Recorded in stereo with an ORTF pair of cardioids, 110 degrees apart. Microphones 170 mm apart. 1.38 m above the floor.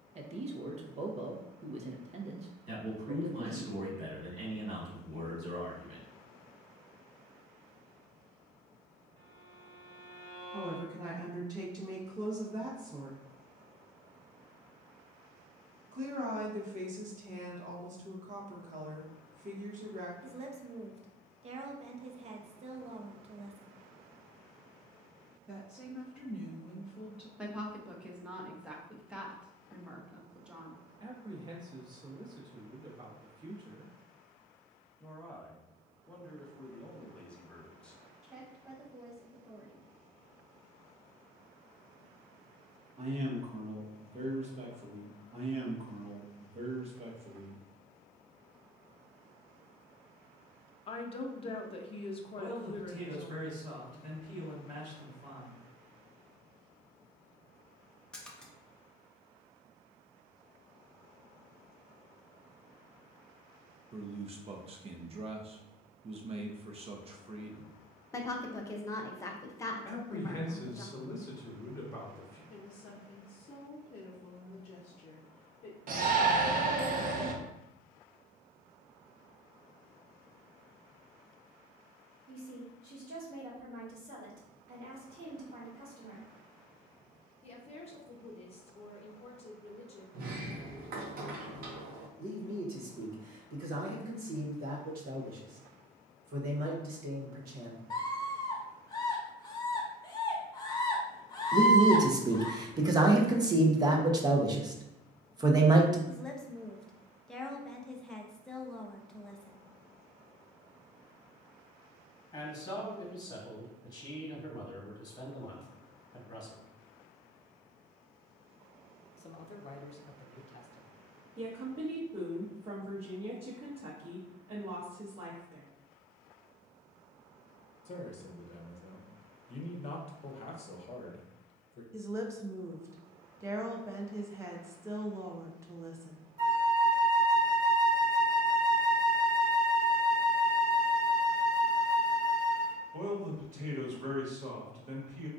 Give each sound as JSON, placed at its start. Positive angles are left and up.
{"t": 0.1, "sound": "a man speaking", "azimuth_deg": -40, "distance_m": 0.8}
{"t": 2.7, "sound": "a man speaking", "azimuth_deg": -40, "distance_m": 1.6}
{"t": 9.2, "sound": "a violin", "azimuth_deg": -40, "distance_m": 1.7}
{"t": 10.5, "sound": "a woman speaking", "azimuth_deg": -20, "distance_m": 1.0}
{"t": 15.9, "sound": "a woman speaking", "azimuth_deg": -50, "distance_m": 1.0}
{"t": 20.2, "sound": "a woman speaking", "azimuth_deg": -40, "distance_m": 0.7}
{"t": 25.5, "sound": "a woman speaking", "azimuth_deg": -5, "distance_m": 0.8}
{"t": 27.4, "sound": "a woman speaking", "azimuth_deg": -5, "distance_m": 0.8}
{"t": 31.0, "sound": "a man speaking", "azimuth_deg": -25, "distance_m": 1.1}
{"t": 35.0, "sound": "a man speaking", "azimuth_deg": 5, "distance_m": 1.0}
{"t": 38.2, "sound": "a woman speaking", "azimuth_deg": -20, "distance_m": 0.7}
{"t": 43.0, "sound": "a man speaking", "azimuth_deg": -40, "distance_m": 1.0}
{"t": 45.3, "sound": "a man speaking", "azimuth_deg": -35, "distance_m": 0.9}
{"t": 50.9, "sound": "a woman speaking", "azimuth_deg": 35, "distance_m": 0.6}
{"t": 52.4, "sound": "a man speaking", "azimuth_deg": -30, "distance_m": 1.6}
{"t": 58.1, "sound": "a splash", "azimuth_deg": 5, "distance_m": 0.8}
{"t": 63.9, "sound": "a man speaking", "azimuth_deg": -35, "distance_m": 0.7}
{"t": 68.1, "sound": "a woman speaking", "azimuth_deg": 20, "distance_m": 0.7}
{"t": 69.8, "sound": "a man speaking", "azimuth_deg": 20, "distance_m": 1.2}
{"t": 72.5, "sound": "a woman speaking", "azimuth_deg": 45, "distance_m": 0.7}
{"t": 75.9, "sound": "a shout", "azimuth_deg": -55, "distance_m": 0.9}
{"t": 82.3, "sound": "a woman speaking", "azimuth_deg": -50, "distance_m": 1.4}
{"t": 87.4, "sound": "a woman speaking", "azimuth_deg": 35, "distance_m": 0.8}
{"t": 90.1, "sound": "a sliding door", "azimuth_deg": -60, "distance_m": 0.8}
{"t": 92.2, "sound": "a man speaking", "azimuth_deg": -60, "distance_m": 1.1}
{"t": 97.9, "sound": "a scream", "azimuth_deg": 25, "distance_m": 1.1}
{"t": 101.5, "sound": "a man speaking", "azimuth_deg": -25, "distance_m": 0.7}
{"t": 106.1, "sound": "a woman speaking", "azimuth_deg": 5, "distance_m": 0.7}
{"t": 112.3, "sound": "a man speaking", "azimuth_deg": 25, "distance_m": 1.5}
{"t": 119.2, "sound": "a man speaking", "azimuth_deg": 40, "distance_m": 0.7}
{"t": 121.4, "sound": "a woman speaking", "azimuth_deg": -35, "distance_m": 1.0}
{"t": 127.8, "sound": "a man speaking", "azimuth_deg": 40, "distance_m": 0.8}
{"t": 131.9, "sound": "a woman speaking", "azimuth_deg": -15, "distance_m": 0.5}
{"t": 136.4, "sound": "a flute", "azimuth_deg": -30, "distance_m": 1.7}
{"t": 142.9, "sound": "a man speaking", "azimuth_deg": -45, "distance_m": 1.3}